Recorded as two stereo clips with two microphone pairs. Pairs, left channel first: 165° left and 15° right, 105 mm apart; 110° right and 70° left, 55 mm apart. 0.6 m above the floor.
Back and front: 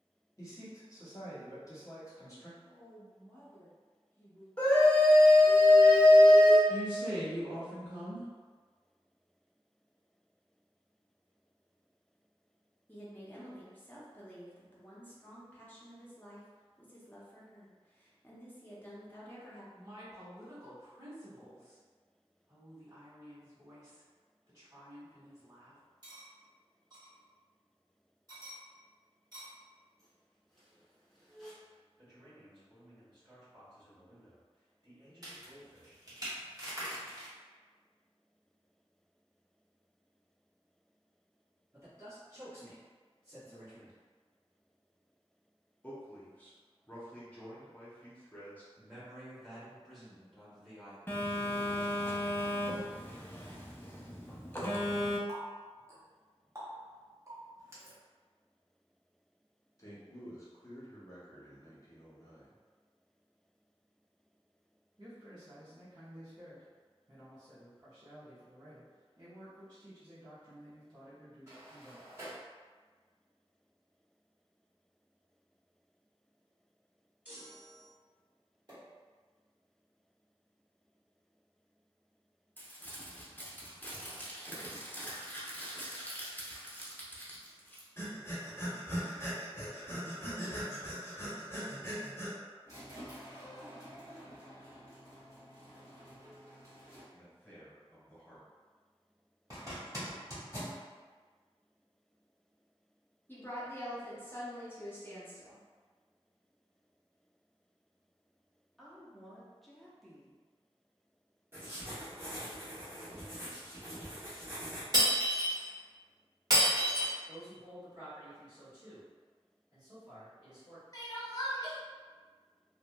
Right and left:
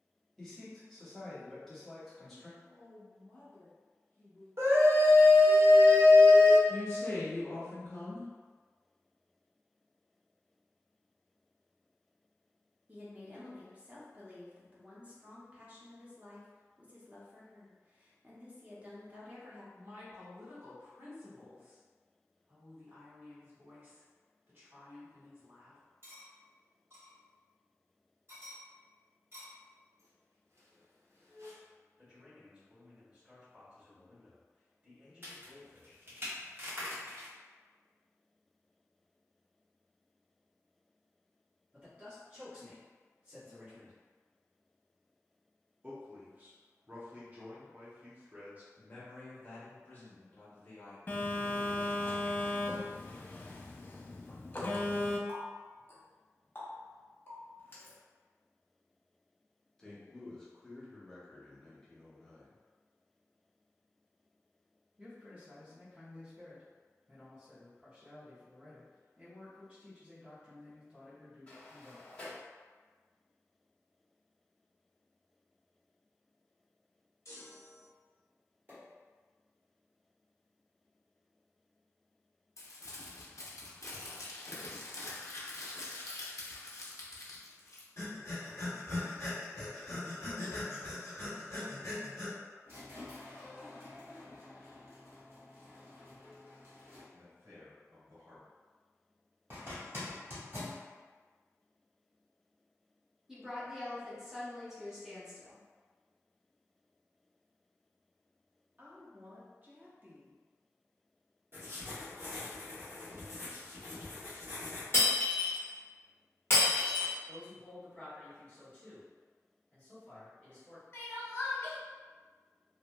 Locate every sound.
0.4 s a man speaking: 170° left, 1.2 m
2.6 s a woman speaking: 140° right, 1.0 m
4.6 s a scream: 90° left, 0.8 m
6.7 s a woman speaking: 65° right, 1.6 m
12.9 s a woman speaking: 110° left, 0.6 m
19.8 s a woman speaking: 30° left, 1.9 m
26.0 s cutlery clinking: 30° left, 1.4 m
30.0 s a squeak: 80° left, 1.0 m
32.0 s a man speaking: 10° left, 1.6 m
35.2 s a crack: 30° left, 1.1 m
41.7 s a man speaking: 20° left, 1.2 m
45.8 s a man speaking: 105° left, 0.7 m
48.8 s a man speaking: 105° right, 1.1 m
51.1 s a phone buzzing: 135° right, 0.5 m
55.3 s a running tap: 70° right, 0.8 m
59.8 s a man speaking: 175° left, 0.8 m
65.0 s a man speaking: 15° left, 0.8 m
71.5 s a sliding door: 55° right, 1.3 m
77.2 s a chime: 90° right, 1.1 m
78.7 s a pop: 25° left, 1.6 m
82.6 s crumpling: 125° right, 0.6 m
88.0 s breathing: 130° right, 0.8 m
92.7 s a squeak: 35° left, 1.7 m
97.1 s a man speaking: 65° left, 1.7 m
99.5 s a zipper: 35° left, 1.5 m
103.3 s a woman speaking: 140° left, 0.8 m
108.8 s a woman speaking: 75° left, 0.7 m
111.5 s writing: 45° left, 1.3 m
114.9 s breaking glass: 70° right, 1.0 m
117.3 s a man speaking: 60° right, 1.4 m
120.9 s crying: 150° right, 1.0 m